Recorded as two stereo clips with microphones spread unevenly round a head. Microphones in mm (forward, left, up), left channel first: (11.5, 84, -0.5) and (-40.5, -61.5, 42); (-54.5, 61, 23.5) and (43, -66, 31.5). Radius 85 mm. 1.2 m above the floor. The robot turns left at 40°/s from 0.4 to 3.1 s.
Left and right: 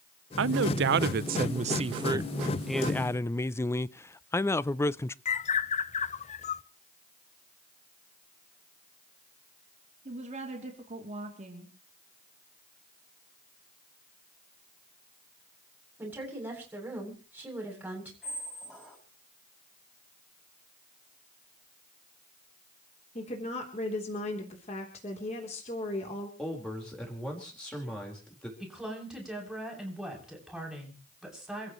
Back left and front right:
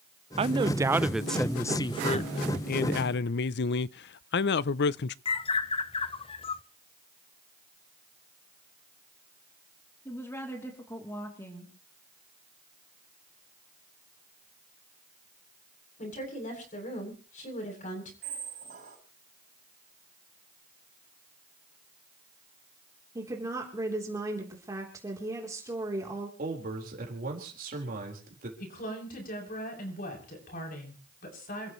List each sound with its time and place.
0.4 s a man speaking: 110° right, 0.5 m; by 5.2 s 140° left, 0.5 m
5.2 s a bird: 75° left, 0.7 m
10.1 s a woman speaking: 160° right, 3 m
16.0 s a woman speaking: 170° left, 8.5 m
18.2 s a squeak: 20° right, 7 m
23.1 s a woman speaking: 20° left, 3.5 m
26.4 s a man speaking: 15° right, 4.5 m
28.6 s a woman speaking: 165° left, 8 m